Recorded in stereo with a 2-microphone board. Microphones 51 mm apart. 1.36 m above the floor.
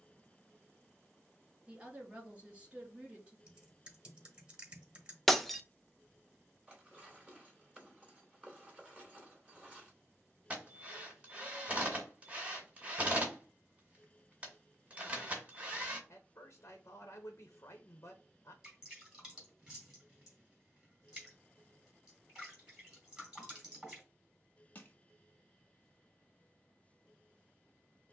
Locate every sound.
1.7 s a woman speaking: 20° right (ahead or behind), 3 m
3.5 s typing on a keyboard: 20° right (ahead or behind), 1.1 m
5.3 s breaking glass: 5° left (ahead or behind), 0.5 m
6.7 s dishes clattering: 15° right (ahead or behind), 3.5 m
10.5 s a drill: 25° right (ahead or behind), 2 m
16.1 s a man speaking: 60° left (ahead or behind), 0.8 m
18.6 s dripping: 10° right (ahead or behind), 3 m
24.8 s crushing: 35° left (ahead or behind), 0.8 m